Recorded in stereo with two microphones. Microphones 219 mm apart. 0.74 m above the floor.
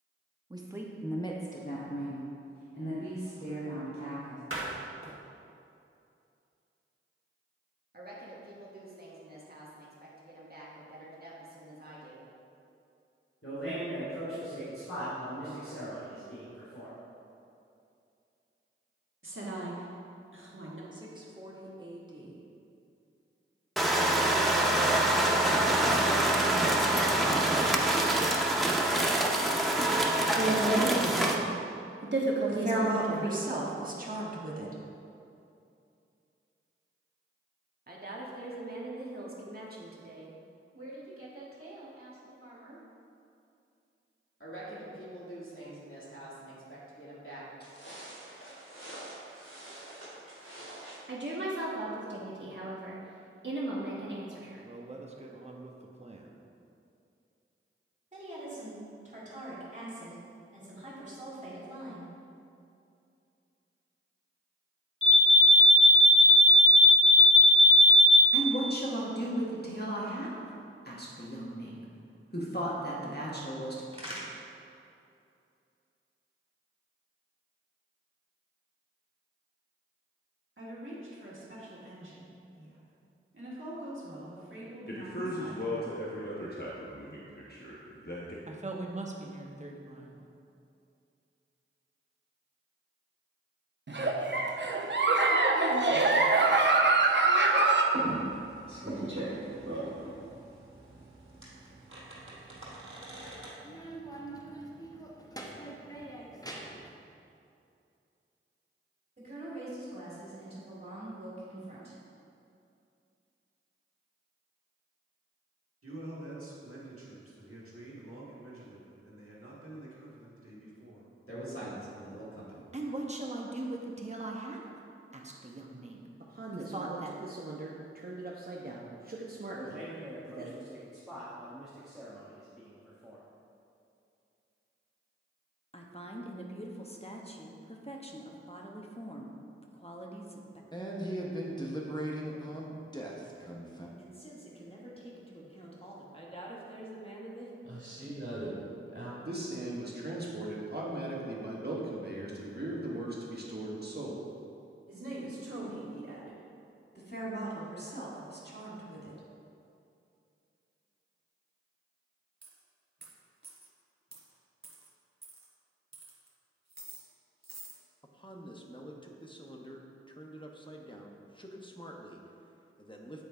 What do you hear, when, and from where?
0.5 s a woman speaking: 20° right (ahead or behind), 0.9 m; by 4.4 s 40° left (ahead or behind), 3 m
4.5 s a door slam: 60° right (ahead or behind), 1.4 m
7.9 s a woman speaking: 40° right (ahead or behind), 1.1 m
13.4 s a man speaking: 65° left (ahead or behind), 2.5 m
19.2 s a woman speaking: 60° right (ahead or behind), 1.2 m
20.9 s a woman speaking: 20° right (ahead or behind), 1.1 m
23.8 s crushing: centre (ahead or behind), 0.6 m
30.4 s a woman speaking: 50° right (ahead or behind), 1.1 m
32.5 s a woman speaking: 40° right (ahead or behind), 1.1 m
37.9 s a woman speaking: 40° right (ahead or behind), 1.1 m
40.7 s a woman speaking: 75° right (ahead or behind), 2.0 m
44.4 s a woman speaking: 65° left (ahead or behind), 1.9 m
47.6 s footsteps: 45° left (ahead or behind), 1.5 m; by 51.0 s 75° left (ahead or behind), 5 m
51.1 s a woman speaking: 55° right (ahead or behind), 0.9 m
54.6 s a man speaking: 30° right (ahead or behind), 0.6 m
58.1 s a woman speaking: 35° right (ahead or behind), 2 m
65.0 s an alarm: 30° right (ahead or behind), 1.5 m
68.3 s a woman speaking: 45° left (ahead or behind), 0.9 m
73.9 s a crack: 25° right (ahead or behind), 1.7 m
80.6 s a woman speaking: 60° right (ahead or behind), 1.7 m
84.9 s a man speaking: 45° left (ahead or behind), 0.6 m
88.5 s a woman speaking: 30° right (ahead or behind), 0.7 m
93.9 s a giggle: 50° right (ahead or behind), 0.5 m
97.9 s a squeak: 60° right (ahead or behind), 2.5 m
103.6 s a child speaking: 15° left (ahead or behind), 0.6 m
109.2 s a woman speaking: 40° right (ahead or behind), 2 m
115.8 s a man speaking: 70° right (ahead or behind), 1.5 m
121.3 s a man speaking: 70° left (ahead or behind), 1.8 m
122.7 s a woman speaking: 30° right (ahead or behind), 0.6 m
126.2 s a man speaking: 40° right (ahead or behind), 0.5 m
129.5 s a man speaking: centre (ahead or behind), 0.9 m
135.7 s a woman speaking: 25° left (ahead or behind), 0.7 m
140.7 s a man speaking: 20° left (ahead or behind), 0.7 m
144.0 s a man speaking: 25° left (ahead or behind), 1.2 m
146.1 s a woman speaking: 25° left (ahead or behind), 1.0 m
147.6 s a man speaking: 50° right (ahead or behind), 2 m
149.2 s a man speaking: 45° right (ahead or behind), 1.1 m
154.9 s a woman speaking: 70° right (ahead or behind), 1.8 m
156.9 s a woman speaking: 50° left (ahead or behind), 1.7 m
162.4 s a dropped coin: 60° right (ahead or behind), 1.2 m
168.0 s a man speaking: 20° left (ahead or behind), 0.6 m